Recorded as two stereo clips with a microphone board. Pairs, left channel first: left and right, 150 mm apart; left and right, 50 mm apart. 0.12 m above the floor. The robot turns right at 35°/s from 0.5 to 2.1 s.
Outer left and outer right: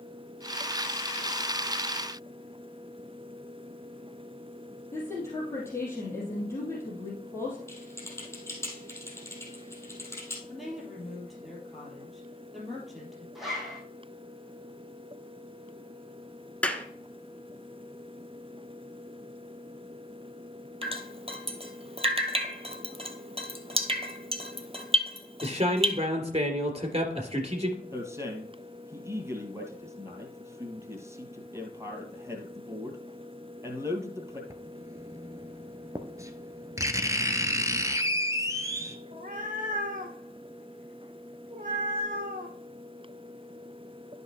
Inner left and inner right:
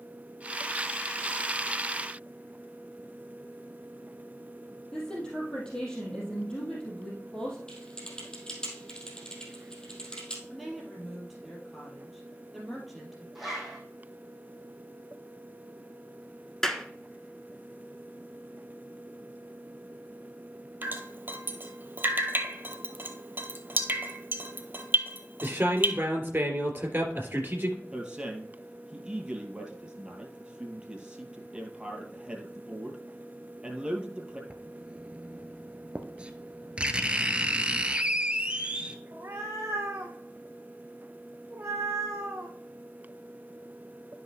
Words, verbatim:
This interpretation is indubitably close. When they had removed to their cottage, the merchant The shiny brown spaniel took up a strategic position. He eagerly whetted his knife, assumed his seat of empire at the head of the board, and loaded the plate.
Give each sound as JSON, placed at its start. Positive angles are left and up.
{"t": 4.9, "sound": "a woman speaking", "side_deg": 15, "distance_m": 3.5}
{"t": 7.7, "sound": "typing on a keyboard", "side_deg": 15, "distance_m": 3.0}
{"t": 10.5, "sound": "a woman speaking", "side_deg": 0, "distance_m": 3.5}
{"t": 13.3, "sound": "a zipper", "side_deg": 0, "distance_m": 3.5}
{"t": 16.6, "sound": "a clap", "side_deg": 10, "distance_m": 1.1}
{"t": 20.8, "sound": "dripping", "side_deg": -40, "distance_m": 1.0}
{"t": 25.4, "sound": "a man speaking", "side_deg": -40, "distance_m": 2.5}
{"t": 27.9, "sound": "a man speaking", "side_deg": -20, "distance_m": 2.5}
{"t": 34.5, "sound": "writing", "side_deg": -20, "distance_m": 0.8}
{"t": 39.1, "sound": "a cat meowing", "side_deg": -60, "distance_m": 2.0}